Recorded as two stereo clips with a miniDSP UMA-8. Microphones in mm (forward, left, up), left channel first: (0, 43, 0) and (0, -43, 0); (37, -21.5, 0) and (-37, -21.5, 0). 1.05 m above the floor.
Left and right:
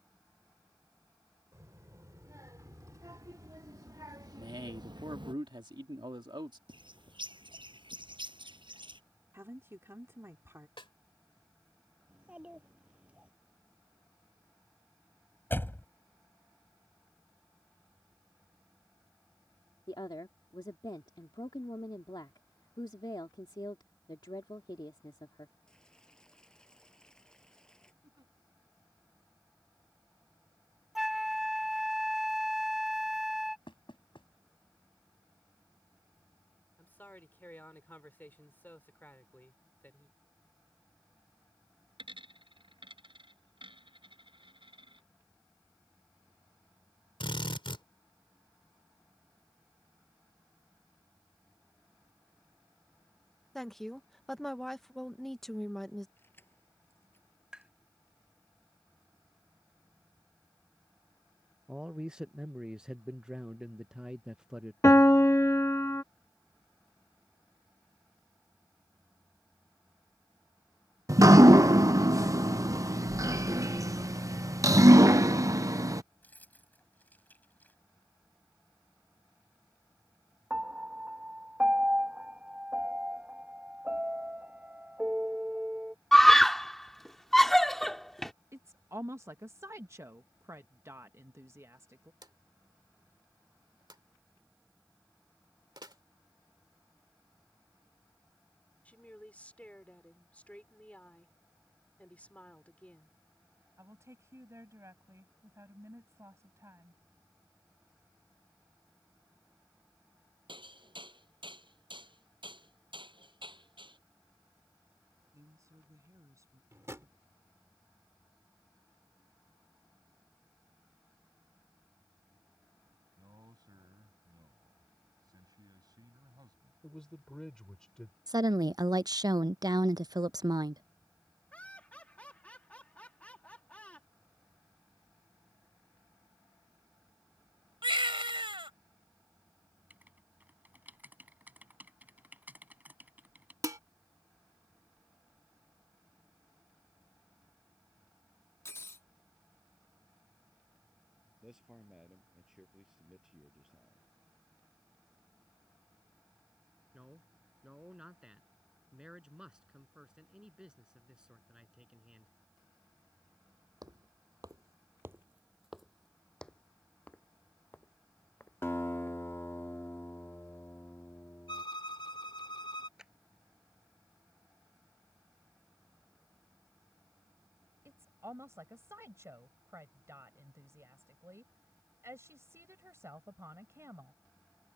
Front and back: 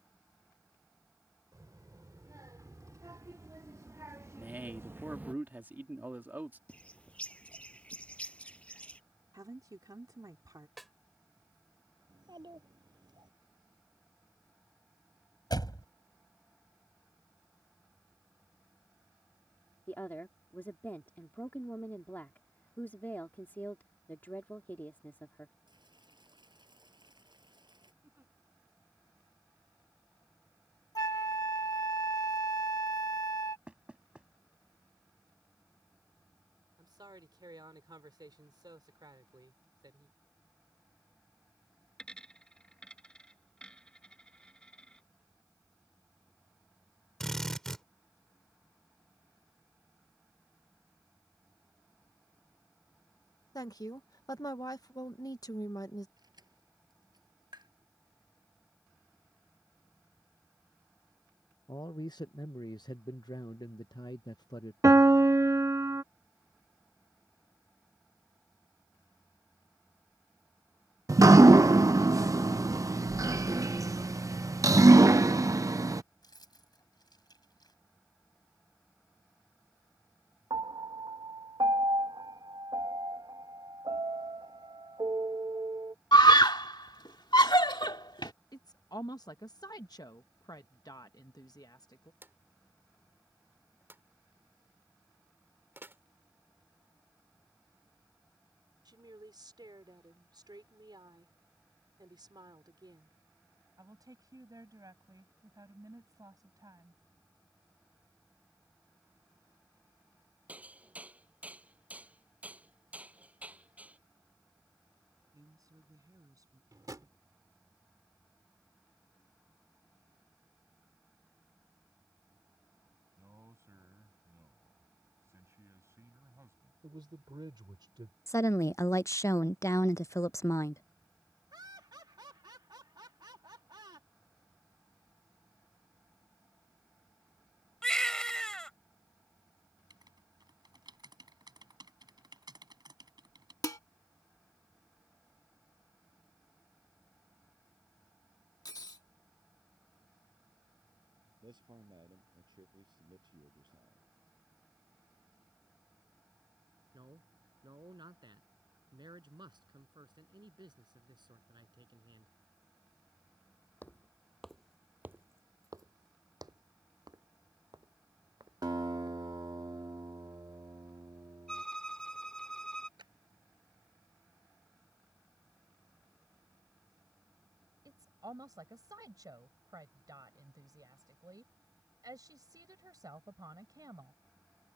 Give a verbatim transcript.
Nay, the poor brute has eaten all his oats. Haven't you come to my park? I do. The other was a bent and broken woman in black, whose veil concealed the dreadful hideousness of her. I'm sorry to carry on a conversation so Socratically, said he. Thank you, but my wife won't need to remind me. All recent memories had been drowned in the tide that flooded. Almost like a sideshow, cried Dot enthusiastically. She merely stared at him straight in the eye, and he smiled again. I will take you there directly, without a minute's loss of time. Inside the Harris before. It was the bridge which did. Suddenly, a light shone down into Philip's mind. Thus far, madam, I cheerfully submit to your desire. No, no, not that. Marriage must come first in any business of this sort that I've taken hand. It's almost like a sideshow, cried Dot enthusiastically, as she seated herself upon a camel.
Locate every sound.
1.5 s a child speaking: 140° right; by 5.3 s 110° right
4.3 s a man speaking: 115° right
6.7 s a bird: 75° right
9.3 s a woman speaking: 150° right
10.8 s a snare drum: 90° left
12.1 s a child speaking: 165° right
15.5 s a door slam: 25° left
19.9 s a woman speaking: 60° left
25.7 s boiling: 170° left
28.0 s a giggle: 125° right
30.9 s a flute: 5° right
33.7 s knocking: 105° left
36.8 s a man speaking: 160° left
42.0 s a dropped coin: 80° right
47.2 s a drill: 85° left
53.5 s a woman speaking: 5° left
56.2 s keys jangling: 155° left
57.5 s tapping: 170° right
61.7 s a man speaking: 10° right
64.8 s a piano: 140° left
71.1 s dripping: 140° right
76.2 s keys jangling: 20° left
80.5 s a piano: 170° right
86.1 s a scream: 5° left
88.5 s a woman speaking: 35° right
92.2 s a drawer: 120° right
98.8 s a woman speaking: 165° left
103.8 s a woman speaking: 145° right
110.5 s hammering: 110° right
115.3 s a woman speaking: 145° right
116.7 s a drawer: 145° right
123.2 s a man speaking: 130° right
126.8 s a man speaking: 170° left
128.3 s a woman speaking: 50° right
131.5 s laughter: 165° left
137.8 s a baby crying: 85° right
139.9 s writing: 160° right
143.6 s dishes clattering: 40° right
148.7 s cutlery clinking: 30° left
151.4 s a man speaking: 175° right
156.9 s a man speaking: 170° right
163.8 s footsteps: 60° right; by 169.2 s 155° left
168.6 s a guitar: 155° left
171.5 s a violin: 80° left
173.0 s a clap: 170° right
177.8 s a woman speaking: 145° right